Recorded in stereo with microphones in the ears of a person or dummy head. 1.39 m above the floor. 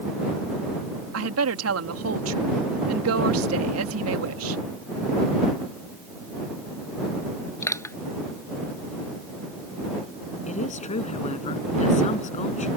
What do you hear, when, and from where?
1.1 s a woman speaking: 90° right
7.6 s crushing: 15° left (ahead or behind)
10.5 s a woman speaking: 40° left (ahead or behind)